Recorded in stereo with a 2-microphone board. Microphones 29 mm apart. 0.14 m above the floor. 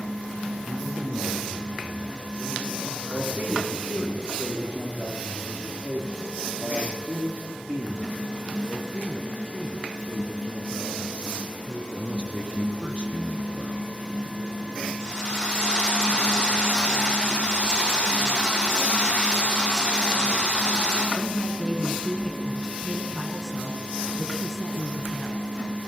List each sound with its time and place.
0.7 s a man speaking: 20° right (ahead or behind), 5 m
3.1 s a man speaking: 70° right (ahead or behind), 4 m
8.6 s a man speaking: 35° right (ahead or behind), 1.4 m
11.9 s a man speaking: 40° right (ahead or behind), 2.0 m
15.0 s a drill: 20° left (ahead or behind), 8 m
21.1 s a woman speaking: 5° right (ahead or behind), 1.7 m